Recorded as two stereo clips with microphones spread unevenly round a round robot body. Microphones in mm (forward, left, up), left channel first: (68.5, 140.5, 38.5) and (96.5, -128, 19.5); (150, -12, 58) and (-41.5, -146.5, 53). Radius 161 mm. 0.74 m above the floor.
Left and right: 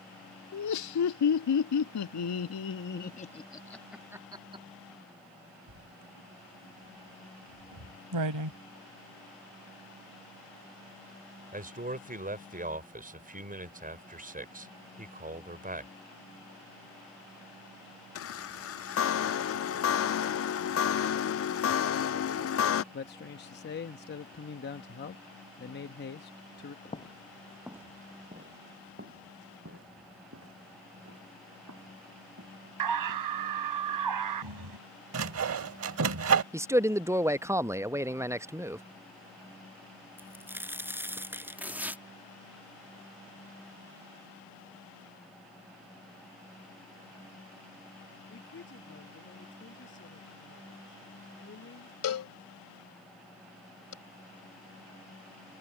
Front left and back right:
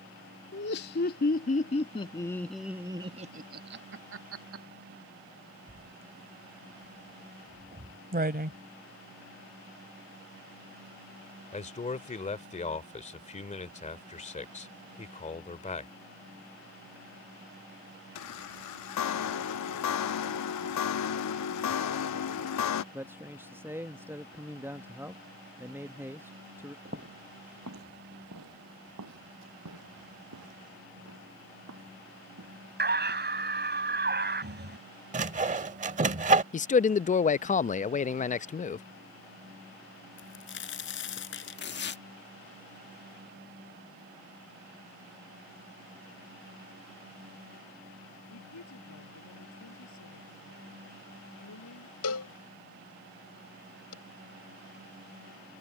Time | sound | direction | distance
0.5 | laughter | 85° left | ?
5.7 | writing | 95° right | ?
11.5 | a man speaking | 25° right | ?
18.1 | a chime | 55° left | ?
22.9 | a man speaking | 140° left | ?
26.9 | footsteps | 160° left | ?
32.8 | a scream | 100° right | ?
35.1 | sawing | 100° right | ?
36.5 | a man speaking | 15° right | ?
40.2 | a crack | straight ahead | ?
41.6 | tearing paper | straight ahead | ?
48.3 | a woman speaking | 50° left | ?
52.0 | a cowbell | 70° left | ?